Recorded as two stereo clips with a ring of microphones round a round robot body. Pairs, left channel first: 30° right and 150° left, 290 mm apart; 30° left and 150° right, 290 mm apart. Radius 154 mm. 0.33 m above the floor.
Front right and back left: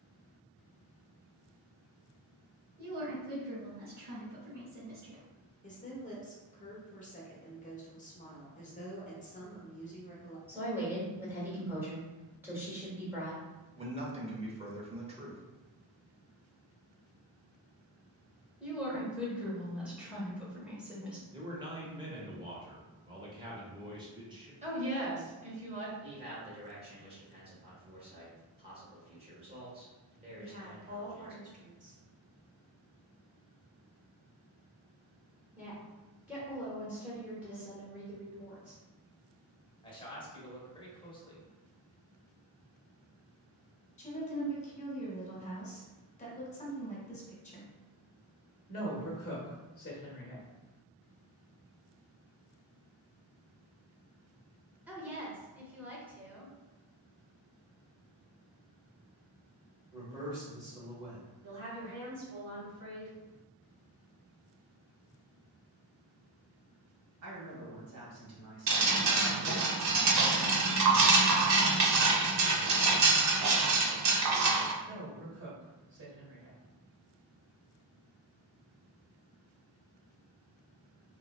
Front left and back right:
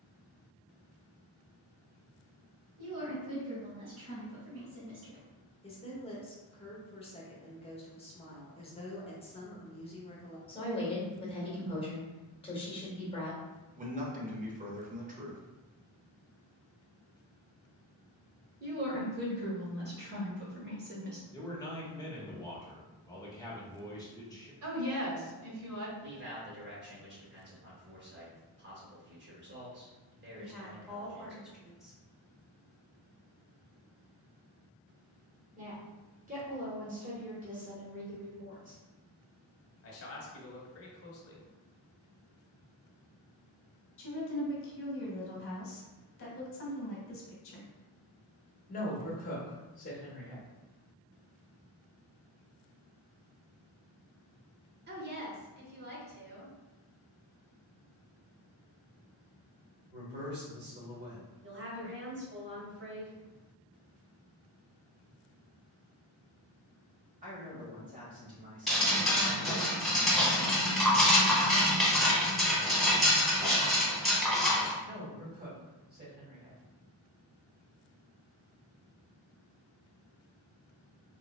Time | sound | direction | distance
2.8 | a woman speaking | 160° right | 1.9 m
5.6 | a woman speaking | 15° right | 1.0 m
10.5 | a woman speaking | 75° left | 1.5 m
13.8 | a man speaking | 165° right | 0.9 m
18.6 | a woman speaking | 125° right | 1.3 m
21.3 | a man speaking | 95° left | 0.9 m
24.6 | a woman speaking | 150° right | 1.6 m
26.0 | a man speaking | 155° right | 1.5 m
30.4 | a woman speaking | 125° left | 1.0 m
35.6 | a woman speaking | 130° right | 1.2 m
39.8 | a man speaking | 40° left | 1.1 m
44.0 | a woman speaking | 25° left | 1.1 m
48.7 | a woman speaking | 10° right | 1.1 m
54.9 | a woman speaking | 130° right | 1.0 m
59.9 | a man speaking | 140° right | 1.4 m
61.4 | a woman speaking | 170° left | 1.9 m
67.2 | a man speaking | 150° left | 1.5 m
68.7 | dripping | 120° left | 0.8 m
74.8 | a woman speaking | 170° left | 1.9 m